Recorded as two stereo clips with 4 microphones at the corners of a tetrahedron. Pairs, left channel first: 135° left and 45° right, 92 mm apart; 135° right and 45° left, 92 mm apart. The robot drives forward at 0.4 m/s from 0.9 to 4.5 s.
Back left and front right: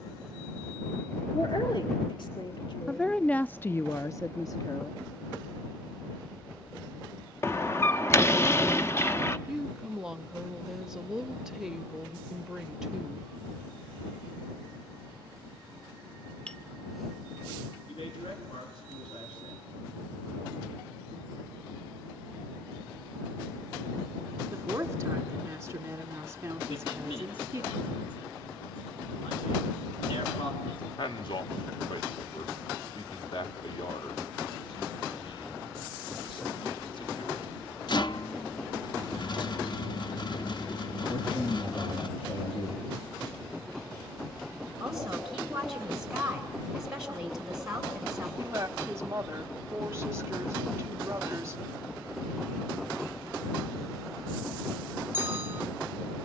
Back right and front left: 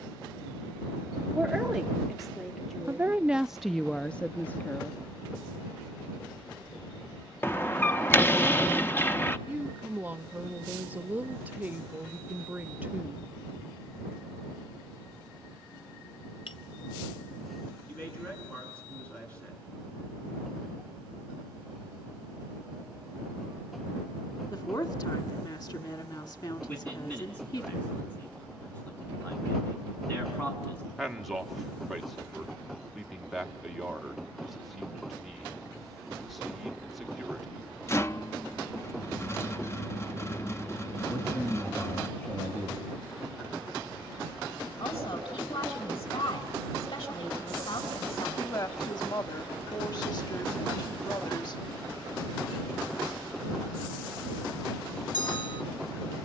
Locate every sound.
1.3 s a woman speaking: 125° left, 1.8 m; by 3.2 s 140° left, 2 m
2.9 s a woman speaking: 50° left, 0.6 m; by 5.0 s 160° left, 0.7 m
7.4 s a door slam: 170° left, 0.7 m
9.5 s a woman speaking: 25° left, 0.6 m
16.5 s tapping: 145° right, 0.8 m
17.9 s a man speaking: 150° left, 8 m
24.5 s a woman speaking: 100° right, 1.8 m
26.7 s a man speaking: 150° left, 6 m
31.0 s a man speaking: 135° left, 1.4 m
37.9 s a rattle: 165° left, 0.5 m
41.1 s a man speaking: 150° left, 6.5 m
44.8 s a woman speaking: 130° right, 7.5 m
48.4 s a woman speaking: 100° right, 1.3 m
55.1 s a bell: 115° right, 1.6 m